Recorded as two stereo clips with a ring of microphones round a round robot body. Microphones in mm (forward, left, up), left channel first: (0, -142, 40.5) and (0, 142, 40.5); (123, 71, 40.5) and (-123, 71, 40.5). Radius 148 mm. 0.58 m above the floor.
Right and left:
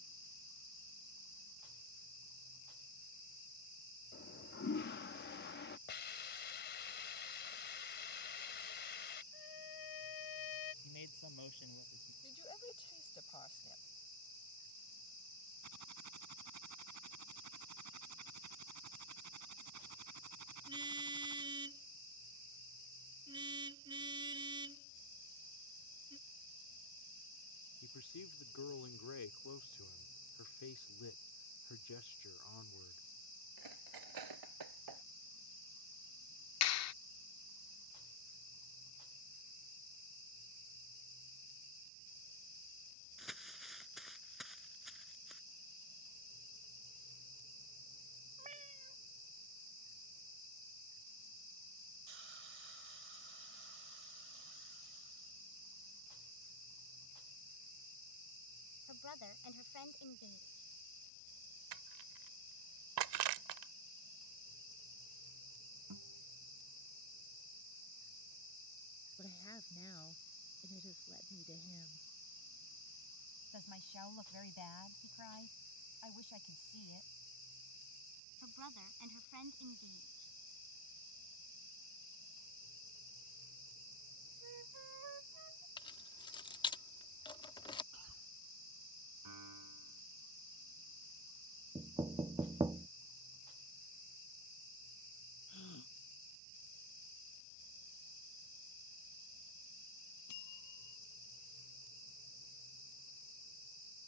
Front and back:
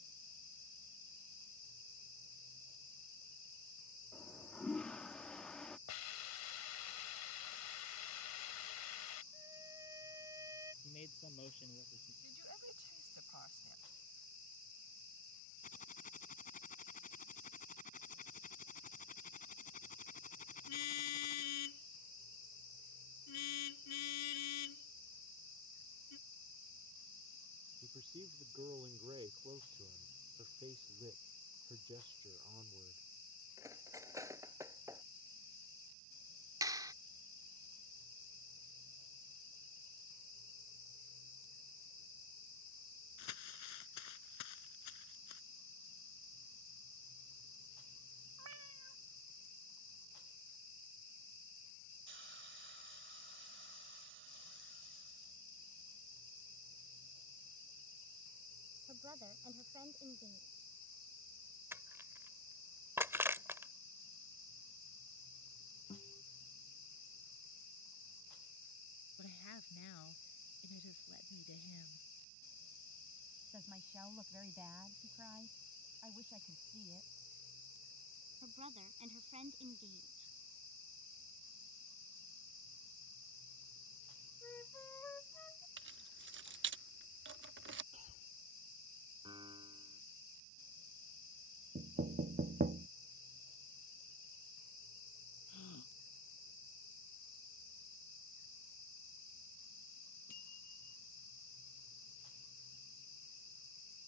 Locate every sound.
4.1 s a toilet flushing: 85° right
5.9 s a hiss: 35° right
9.3 s a trumpet: 100° right
10.8 s a man speaking: 70° right
12.2 s a woman speaking: 165° right
15.6 s typing on a keyboard: 60° left
20.7 s a car horn: 15° left
27.8 s a man speaking: 110° right
33.6 s cutlery clinking: 100° left
36.6 s a clap: 105° right
43.2 s crumpling: straight ahead
48.4 s a cat meowing: 160° left
52.1 s a hiss: 140° left
58.9 s a woman speaking: 100° right
61.7 s crushing: 100° left
65.9 s a guitar: 65° left
69.2 s a woman speaking: 10° right
73.5 s a woman speaking: 95° right
78.4 s a woman speaking: 115° left
84.4 s a flute: 85° left
85.8 s keys jangling: 160° right
87.9 s a cough: 120° left
89.2 s a piano: 110° left
91.8 s knocking: 155° left
95.5 s a gasp: 45° right
100.3 s a bell: 65° right